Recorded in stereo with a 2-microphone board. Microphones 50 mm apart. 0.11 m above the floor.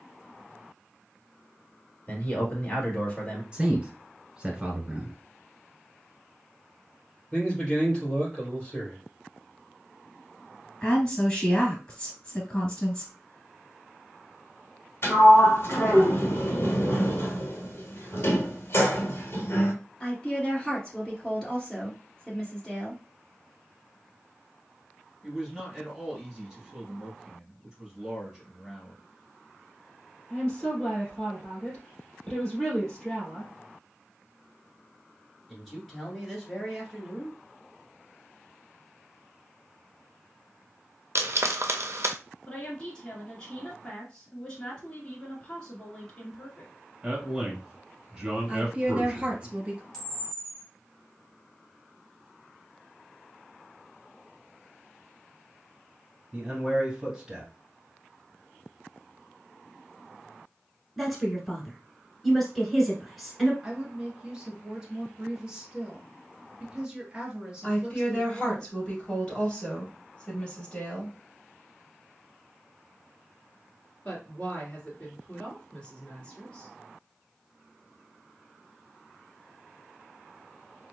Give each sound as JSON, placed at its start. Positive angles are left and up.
{"t": 2.1, "sound": "a man speaking", "side_deg": 25, "distance_m": 1.9}
{"t": 3.5, "sound": "a man speaking", "side_deg": -20, "distance_m": 1.8}
{"t": 7.3, "sound": "a man speaking", "side_deg": 15, "distance_m": 2.5}
{"t": 10.8, "sound": "a woman speaking", "side_deg": 20, "distance_m": 1.2}
{"t": 15.0, "sound": "a sliding door", "side_deg": 55, "distance_m": 1.3}
{"t": 20.0, "sound": "a woman speaking", "side_deg": 10, "distance_m": 2.0}
{"t": 25.2, "sound": "a man speaking", "side_deg": -10, "distance_m": 3.0}
{"t": 30.3, "sound": "a woman speaking", "side_deg": 10, "distance_m": 3.0}
{"t": 35.5, "sound": "a man speaking", "side_deg": 5, "distance_m": 1.8}
{"t": 41.1, "sound": "frying", "side_deg": -60, "distance_m": 0.6}
{"t": 42.5, "sound": "a woman speaking", "side_deg": 20, "distance_m": 1.2}
{"t": 47.0, "sound": "a man speaking", "side_deg": -10, "distance_m": 1.8}
{"t": 48.5, "sound": "a woman speaking", "side_deg": -20, "distance_m": 2.0}
{"t": 49.9, "sound": "a camera shutter", "side_deg": 5, "distance_m": 2.0}
{"t": 56.3, "sound": "a man speaking", "side_deg": -15, "distance_m": 1.7}
{"t": 61.0, "sound": "a woman speaking", "side_deg": 0, "distance_m": 1.2}
{"t": 63.6, "sound": "a woman speaking", "side_deg": -15, "distance_m": 1.4}
{"t": 67.6, "sound": "a woman speaking", "side_deg": 15, "distance_m": 3.0}
{"t": 74.0, "sound": "a woman speaking", "side_deg": 20, "distance_m": 1.8}